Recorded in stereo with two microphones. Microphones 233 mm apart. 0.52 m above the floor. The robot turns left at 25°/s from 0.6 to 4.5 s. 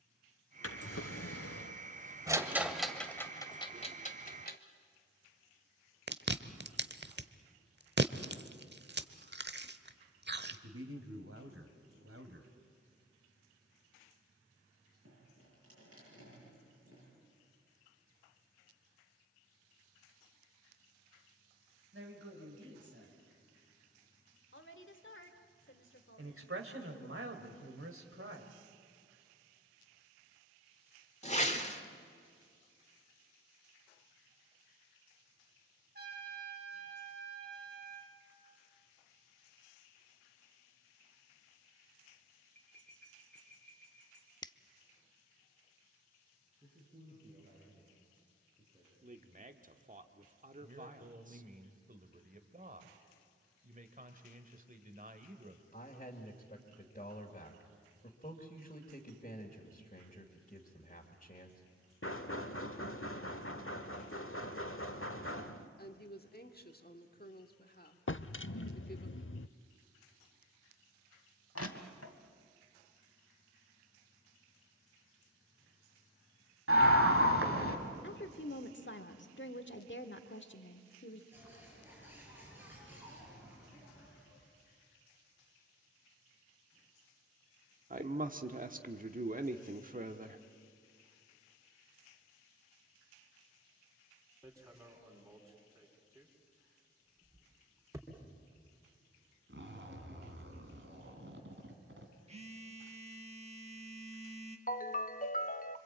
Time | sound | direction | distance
0.6 | a drawer | 80° left | 1.8 m
2.3 | a rattle | 15° right (ahead or behind) | 1.4 m
6.1 | chewing | 45° right (ahead or behind) | 0.9 m
10.5 | a man speaking | 65° right (ahead or behind) | 2.5 m
15.1 | dripping | 60° right (ahead or behind) | 10 m
21.9 | a man speaking | 50° right (ahead or behind) | 4 m
24.5 | a woman speaking | 55° left (ahead or behind) | 1.7 m
26.2 | a man speaking | 60° right (ahead or behind) | 2.5 m
31.2 | a whoosh | 30° left (ahead or behind) | 1.6 m
36.0 | a trumpet | 45° right (ahead or behind) | 5 m
42.5 | cutlery clinking | 45° left (ahead or behind) | 5 m
44.4 | a finger snap | 15° left (ahead or behind) | 0.5 m
46.6 | a man speaking | 20° right (ahead or behind) | 7.5 m
49.0 | a man speaking | 35° right (ahead or behind) | 1.4 m
50.6 | a man speaking | 35° right (ahead or behind) | 1.7 m
55.7 | a man speaking | 30° left (ahead or behind) | 2 m
62.0 | knocking | 60° left (ahead or behind) | 1.4 m
65.8 | a woman speaking | 40° left (ahead or behind) | 1.4 m
68.1 | a drawer | 55° left (ahead or behind) | 0.5 m
71.5 | crushing | 80° left | 1.9 m
76.7 | a scream | 60° right (ahead or behind) | 4 m
78.0 | a woman speaking | 50° left (ahead or behind) | 1.4 m
81.3 | a bird | 10° right (ahead or behind) | 7 m
87.9 | a man speaking | 35° right (ahead or behind) | 1.1 m
94.4 | hammering | 10° right (ahead or behind) | 4 m
99.5 | a zipper | 50° right (ahead or behind) | 2.5 m
102.3 | a phone buzzing | 25° right (ahead or behind) | 1.4 m
104.7 | a ringtone | 35° left (ahead or behind) | 0.6 m